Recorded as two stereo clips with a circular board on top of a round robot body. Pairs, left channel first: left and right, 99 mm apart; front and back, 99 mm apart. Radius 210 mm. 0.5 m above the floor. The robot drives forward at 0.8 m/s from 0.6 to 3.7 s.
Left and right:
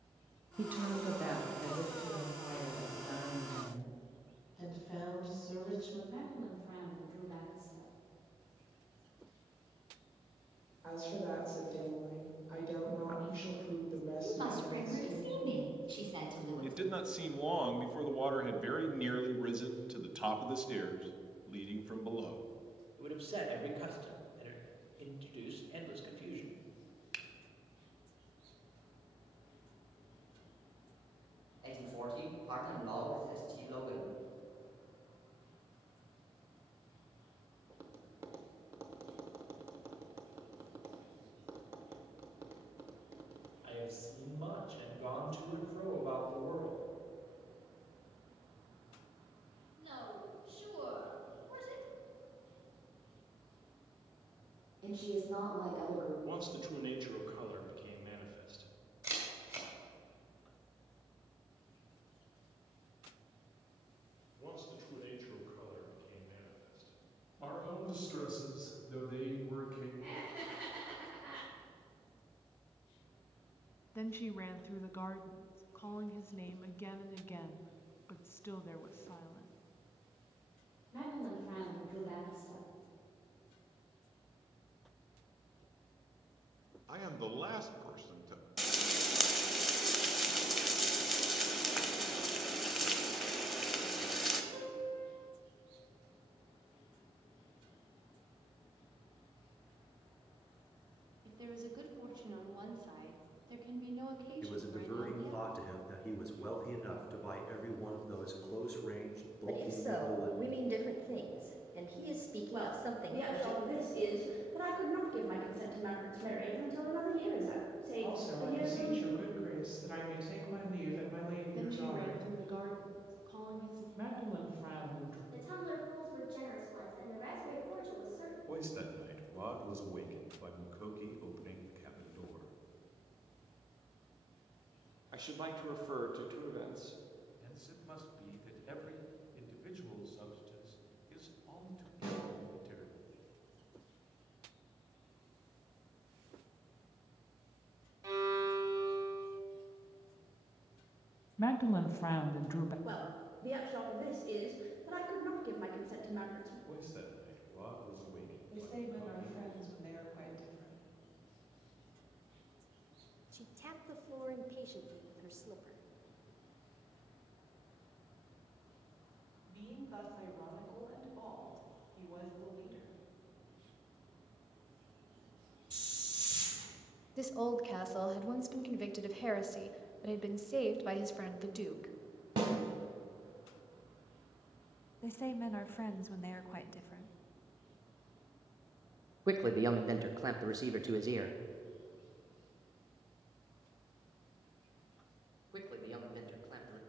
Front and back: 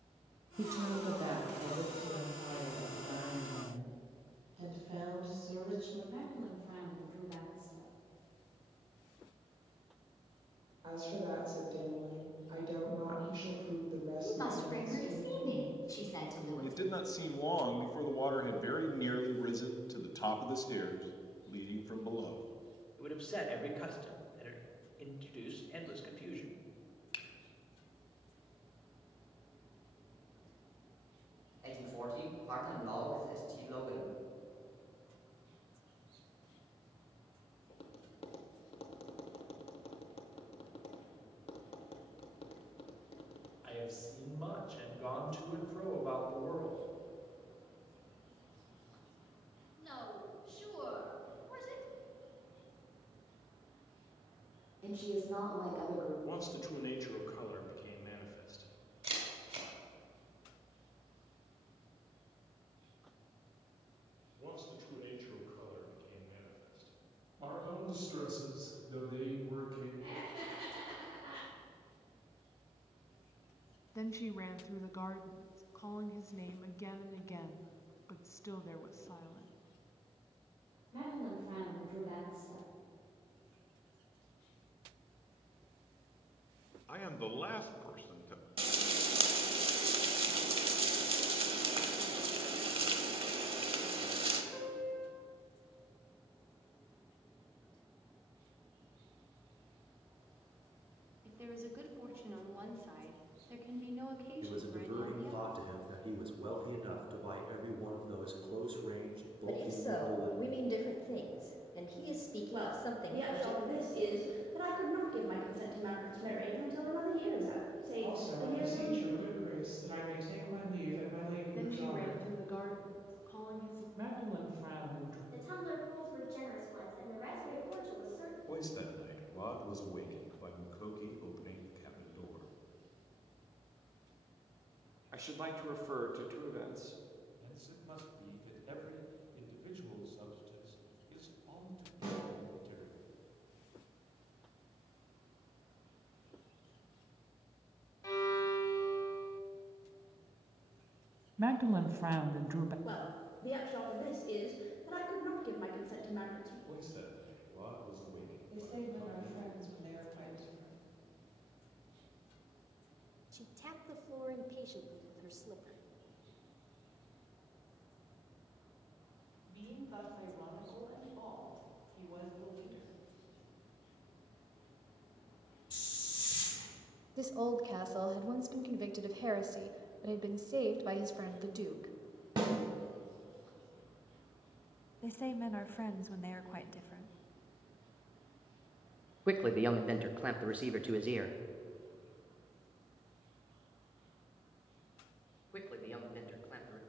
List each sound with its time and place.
0.6 s a woman speaking: 140° right, 0.9 m; by 6.0 s 175° right, 3 m
6.1 s a woman speaking: 140° right, 4 m
10.8 s a woman speaking: 150° right, 3 m
14.2 s a woman speaking: 55° right, 2.5 m
16.6 s a man speaking: 15° right, 1.3 m
23.0 s a man speaking: 85° right, 1.8 m
27.1 s a finger snap: straight ahead, 1.0 m
31.6 s a man speaking: 125° right, 4 m
37.7 s tapping: 25° right, 0.7 m
43.6 s a man speaking: 100° right, 3 m
49.8 s a woman speaking: 90° right, 3 m
54.8 s a woman speaking: 120° right, 2.0 m
56.2 s a man speaking: 50° right, 1.5 m
59.0 s a camera shutter: 155° right, 1.7 m
64.4 s a man speaking: 145° right, 3 m
67.4 s a man speaking: 170° right, 2 m
70.0 s laughter: 160° right, 3 m
74.0 s a woman speaking: 35° left, 0.8 m
80.9 s a woman speaking: 150° right, 3.5 m
86.9 s a man speaking: 65° right, 1.0 m
88.6 s frying: straight behind, 1.1 m
94.5 s a piano: 100° right, 2 m
101.2 s a woman speaking: 120° right, 1.8 m
104.4 s a man speaking: 170° left, 2 m
109.5 s a woman speaking: 35° right, 1.3 m
112.5 s a woman speaking: 150° right, 1.6 m
118.0 s a woman speaking: 170° right, 2 m
121.5 s a woman speaking: 65° right, 1.3 m
124.0 s a woman speaking: 150° right, 1.7 m
125.3 s a woman speaking: 125° right, 3.5 m
128.5 s a man speaking: 35° right, 1.7 m
135.1 s a man speaking: 130° right, 1.0 m
137.4 s a man speaking: 175° right, 1.8 m
142.0 s a snare drum: 135° right, 4 m
148.0 s a violin: 45° right, 0.7 m
151.4 s a woman speaking: 135° left, 0.7 m
152.8 s a woman speaking: 45° right, 1.4 m
156.7 s a man speaking: 160° right, 1.7 m
158.5 s a woman speaking: 165° right, 3.5 m
163.3 s a woman speaking: 140° right, 1.0 m
169.5 s a woman speaking: 145° right, 3 m
175.7 s a hiss: 45° right, 0.5 m
177.2 s a woman speaking: straight behind, 0.9 m
182.4 s a snare drum: 135° right, 0.9 m
185.0 s a woman speaking: 45° left, 0.7 m
189.3 s a man speaking: 110° right, 0.7 m
195.5 s a man speaking: 65° right, 1.7 m